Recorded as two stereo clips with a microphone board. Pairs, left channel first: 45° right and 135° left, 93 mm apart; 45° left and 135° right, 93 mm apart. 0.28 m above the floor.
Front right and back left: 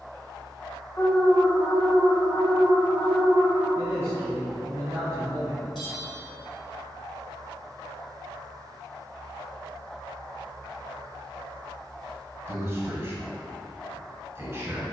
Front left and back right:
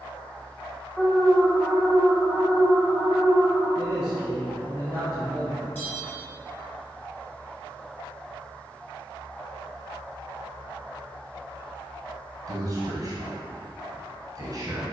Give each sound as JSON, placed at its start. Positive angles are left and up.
{"t": 1.0, "sound": "an alarm", "azimuth_deg": -15, "distance_m": 0.6}
{"t": 3.8, "sound": "a man speaking", "azimuth_deg": 80, "distance_m": 1.5}
{"t": 5.8, "sound": "a bell", "azimuth_deg": -20, "distance_m": 1.4}
{"t": 12.5, "sound": "a man speaking", "azimuth_deg": -170, "distance_m": 1.5}